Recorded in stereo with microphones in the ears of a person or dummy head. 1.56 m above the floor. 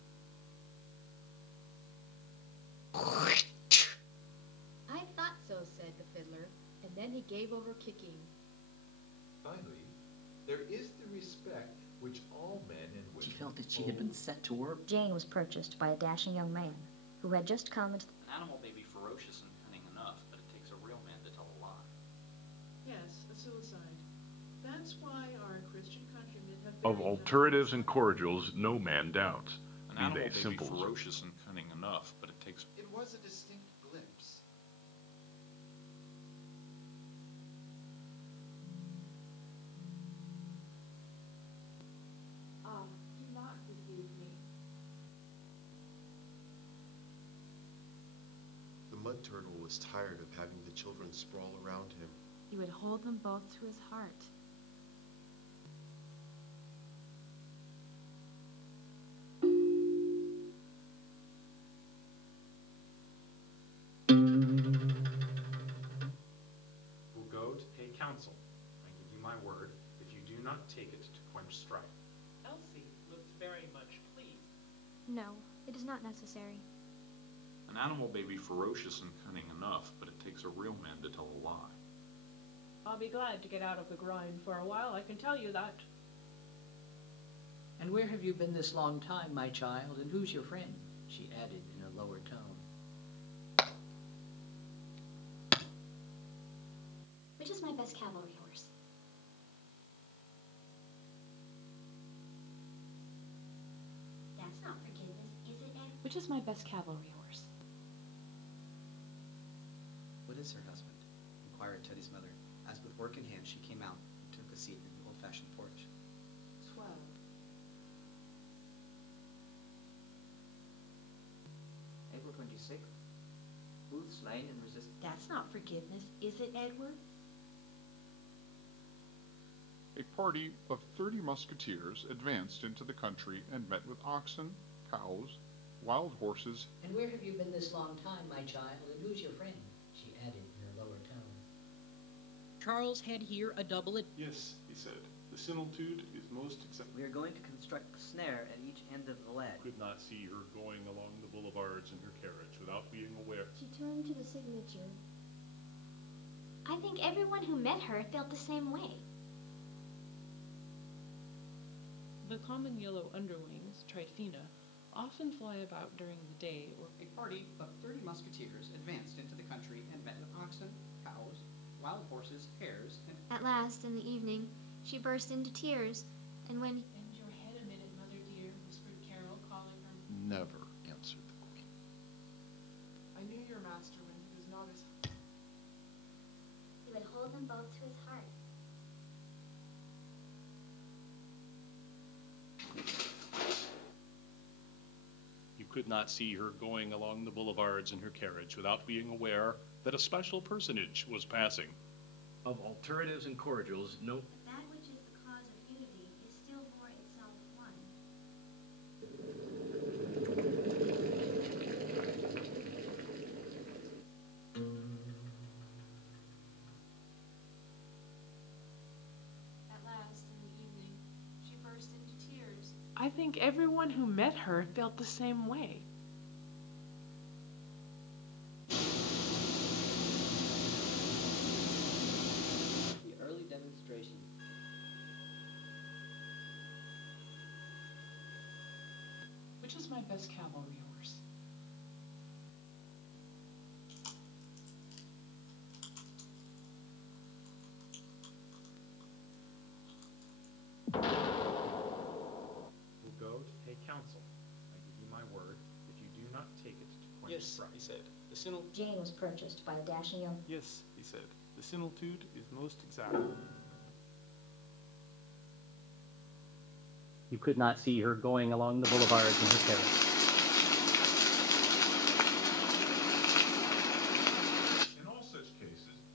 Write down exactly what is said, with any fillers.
I thought so, said the fiddler, and then he gave over kicking. Finally, there is the respect which all men and women She felt that she had been set to work. Jane was purchased by a dashing young man who had just come into... An animal may be ferocious and cunning enough, but it takes a real man to tell a lie. Yes, a suicide. That's why our Christian countrymen have... Of alternatives and cordials, no man doubts. An animal may be ferocious and cunning enough, but it takes... It was a distinct glimpse. Ah, do not deceive me. The mud turtle was tired of having the children sprawl around him. He would hold them both to his heart. We'll go to pay counsel. I give you my word, if you do not take it to quench strife. Elsie looks very much pleased. No, it is not necessary. An animal may be ferocious and cunning enough, but it takes a real man to tell a lie. I'll be glad to get out of the grind for a while, I can tell you that. And where have you been this long time, my child, and who's your friend? She added in a lower tone. Which is my best cavalry horse? That's not forgiveness, is it, Ed? Which is my best cavalry horse? What is her husband? Inquired Teddy's mother, as with work in hand she came out and took a seat in the old-fashioned porch. Twelve. April twenty-sixth. Booth slain in resistance. That's not forgiveness, is it, Edward? A party of thirty musketeers advanced into the country and met with oxen, cows, wild horses. And where have you been this long time, my child, and who's your friend? She added in a lower tone. Charles had here a double... Yes, he said. The similitude is most acceptable. We are going to construct a snare at each end of the ledge. Could not see her going along the boulevards in her carriage without being aware. She turned to the signature. I think everyone who met her felt the same way. The common yellow underwings, Tryphena, often fly about during the day, or a party of thirty musketeers advanced into the country and met with oxen, cows, wild horses, hares, and... At last, in the evening, she burst into tears, and when... Bend your head a minute, mother dear, whispered Carol, calling her... Never, answered the queen. I knew your master when he was not as... He would hold them both to his heart. You could not see her going along the boulevards in her carriage without being aware that a special personage was passing. Of alternatives and cordials, no... But that which is the cause of unity is still more itself one. At last, in the evening, she burst into tears. I think everyone who met her felt the same way. The early demonstration. Which is my best cavalry horse? Counsel. I give you my word, if you do not take it to quench strife. Yes, he said. The simil... Jane was purchased by a dashing young... Yes, he said. The similitude is most exact. You could not see her going along the boulevards in her carriage. In all such cases,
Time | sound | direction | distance
2.9 | throat clearing | 70° left (ahead or behind) | 1.0 m
4.9 | a woman speaking | 45° right (ahead or behind) | 1.9 m
9.4 | a man speaking | 75° left (ahead or behind) | 5 m
13.2 | a woman speaking | 10° right (ahead or behind) | 2 m
14.9 | a woman speaking | 60° right (ahead or behind) | 0.8 m
18.2 | a man speaking | 70° left (ahead or behind) | 4 m
22.8 | a woman speaking | 65° left (ahead or behind) | 5.5 m
26.8 | a man speaking | 15° right (ahead or behind) | 0.6 m
29.9 | a man speaking | 75° left (ahead or behind) | 1.4 m
32.8 | a man speaking | 75° left (ahead or behind) | 5.5 m
38.6 | a phone buzzing | 80° left | 4.5 m
42.6 | a woman speaking | 85° left | 4.5 m
48.9 | a man speaking | 70° right (ahead or behind) | 1.6 m
52.5 | a woman speaking | 80° right | 1.1 m
59.4 | a ringtone | 25° right (ahead or behind) | 0.7 m
64.1 | a guitar | 50° right (ahead or behind) | 1.4 m
67.1 | a man speaking | 65° left (ahead or behind) | 5 m
72.4 | a woman speaking | 90° left | 7 m
75.1 | a woman speaking | centre (ahead or behind) | 1.0 m
77.7 | a man speaking | 75° right (ahead or behind) | 1.5 m
82.8 | a woman speaking | 30° left (ahead or behind) | 1.6 m
87.8 | a man speaking | 60° left (ahead or behind) | 2 m
93.6 | hammering | 15° left (ahead or behind) | 1.5 m
97.4 | a woman speaking | 55° left (ahead or behind) | 4.5 m
104.4 | a woman speaking | 85° left | 9.5 m
106.0 | a woman speaking | 30° right (ahead or behind) | 1.1 m
110.3 | a man speaking | 85° left | 3 m
116.6 | a woman speaking | 70° left (ahead or behind) | 4 m
122.1 | a man speaking | 40° left (ahead or behind) | 2.5 m
125.0 | a woman speaking | 65° left (ahead or behind) | 3 m
130.0 | a man speaking | 30° right (ahead or behind) | 0.6 m
136.8 | a man speaking | 80° left | 6 m
142.6 | a man speaking | 55° left (ahead or behind) | 0.6 m
144.2 | a man speaking | 35° right (ahead or behind) | 2.5 m
146.9 | a man speaking | 50° left (ahead or behind) | 2 m
149.5 | a man speaking | 40° right (ahead or behind) | 1.3 m
153.5 | a woman speaking | 30° right (ahead or behind) | 1.5 m
156.7 | a woman speaking | 85° left | 2.5 m
162.2 | a woman speaking | 50° left (ahead or behind) | 1.8 m
167.0 | a man speaking | 85° left | 2.0 m
173.3 | a woman speaking | 70° right (ahead or behind) | 1.1 m
176.9 | a woman speaking | 85° left | 7.5 m
180.1 | a man speaking | 65° left (ahead or behind) | 1.0 m
183.2 | a woman speaking | 35° left (ahead or behind) | 3 m
185.0 | a thud | 35° left (ahead or behind) | 1.8 m
186.9 | a woman speaking | 65° left (ahead or behind) | 6.5 m
192.6 | a splash | 60° left (ahead or behind) | 1.2 m
195.6 | a man speaking | 60° left (ahead or behind) | 1.1 m
202.4 | a man speaking | 50° right (ahead or behind) | 1.5 m
204.3 | a woman speaking | 65° left (ahead or behind) | 8.5 m
209.0 | boiling | 50° right (ahead or behind) | 1.0 m
214.5 | a guitar | 60° left (ahead or behind) | 6 m
219.7 | a woman speaking | 75° left (ahead or behind) | 9 m
223.0 | a woman speaking | 80° left | 1.1 m
228.7 | a hiss | 70° left (ahead or behind) | 6.5 m
233.0 | a man speaking | 65° left (ahead or behind) | 3.5 m
234.4 | a violin | 85° left | 10 m
239.6 | a woman speaking | 85° left | 8 m
243.9 | chewing | 90° left | 9 m
250.9 | an explosion | 30° left (ahead or behind) | 1.1 m
253.0 | a man speaking | 40° right (ahead or behind) | 1.3 m
257.3 | a man speaking | 35° left (ahead or behind) | 2.5 m
258.7 | a woman speaking | 85° left | 3.5 m
260.5 | a man speaking | 30° left (ahead or behind) | 1.0 m
263.1 | a piano | 40° left (ahead or behind) | 3.5 m
267.3 | a man speaking | 15° right (ahead or behind) | 0.5 m
268.8 | frying | 15° left (ahead or behind) | 0.7 m
274.9 | a man speaking | 80° left | 8 m